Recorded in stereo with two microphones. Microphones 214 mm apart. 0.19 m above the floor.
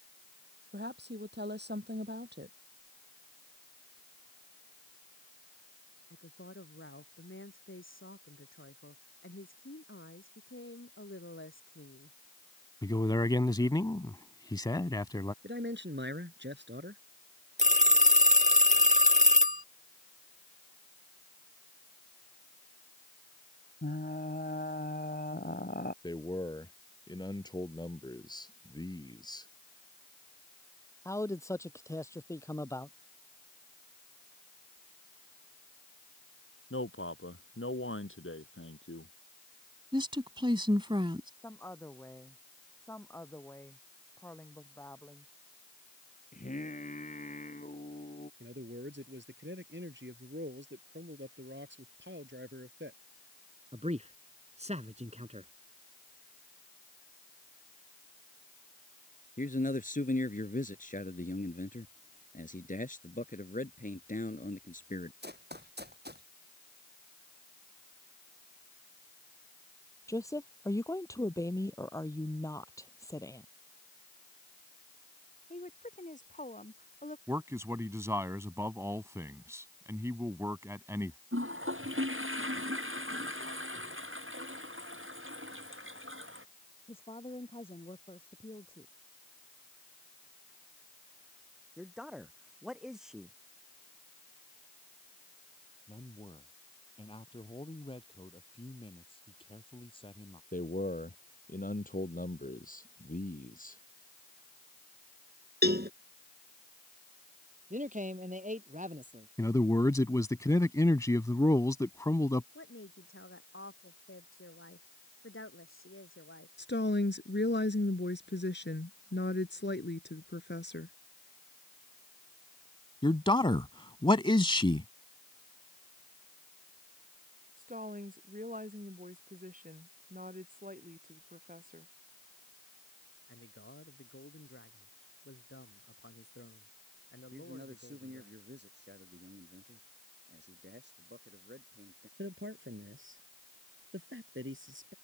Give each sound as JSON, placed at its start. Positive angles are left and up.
{"t": 0.7, "sound": "a woman speaking", "side_deg": -55}
{"t": 6.1, "sound": "a woman speaking", "side_deg": 70}
{"t": 12.8, "sound": "a man speaking", "side_deg": 20}
{"t": 15.4, "sound": "a man speaking", "side_deg": -60}
{"t": 17.6, "sound": "a phone ringing", "side_deg": -35}
{"t": 23.8, "sound": "frying", "side_deg": 50}
{"t": 26.0, "sound": "a man speaking", "side_deg": 20}
{"t": 31.1, "sound": "a man speaking", "side_deg": 15}
{"t": 36.7, "sound": "a man speaking", "side_deg": 75}
{"t": 39.9, "sound": "a woman speaking", "side_deg": -25}
{"t": 41.4, "sound": "a woman speaking", "side_deg": 10}
{"t": 46.3, "sound": "singing", "side_deg": 40}
{"t": 48.4, "sound": "a man speaking", "side_deg": -65}
{"t": 53.7, "sound": "a man speaking", "side_deg": -35}
{"t": 59.4, "sound": "a man speaking", "side_deg": 40}
{"t": 65.2, "sound": "running footsteps", "side_deg": -55}
{"t": 70.1, "sound": "a woman speaking", "side_deg": 15}
{"t": 75.5, "sound": "a woman speaking", "side_deg": 35}
{"t": 77.3, "sound": "a man speaking", "side_deg": -15}
{"t": 81.3, "sound": "a toilet flushing", "side_deg": -80}
{"t": 86.9, "sound": "a woman speaking", "side_deg": 25}
{"t": 91.8, "sound": "a man speaking", "side_deg": -5}
{"t": 95.9, "sound": "a man speaking", "side_deg": 25}
{"t": 100.5, "sound": "a man speaking", "side_deg": 40}
{"t": 105.6, "sound": "a cowbell", "side_deg": -55}
{"t": 107.7, "sound": "a man speaking", "side_deg": -40}
{"t": 109.4, "sound": "a man speaking", "side_deg": 15}
{"t": 112.5, "sound": "a woman speaking", "side_deg": 85}
{"t": 116.6, "sound": "a woman speaking", "side_deg": 60}
{"t": 123.0, "sound": "a man speaking", "side_deg": 25}
{"t": 127.6, "sound": "a woman speaking", "side_deg": -40}
{"t": 133.3, "sound": "a man speaking", "side_deg": 70}
{"t": 137.3, "sound": "a man speaking", "side_deg": -55}
{"t": 142.2, "sound": "a man speaking", "side_deg": -70}